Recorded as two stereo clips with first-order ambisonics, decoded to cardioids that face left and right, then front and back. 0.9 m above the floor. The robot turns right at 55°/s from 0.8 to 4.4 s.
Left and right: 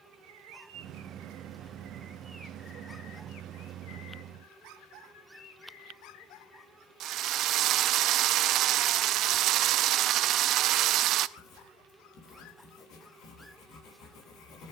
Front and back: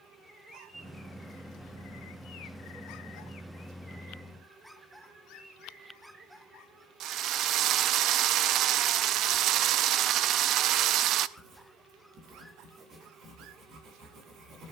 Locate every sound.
0.1 s a bird: 85° right, 2 m; by 6.9 s 110° left, 2 m
7.0 s a drill: 135° right, 0.5 m
11.4 s writing: 130° left, 3.5 m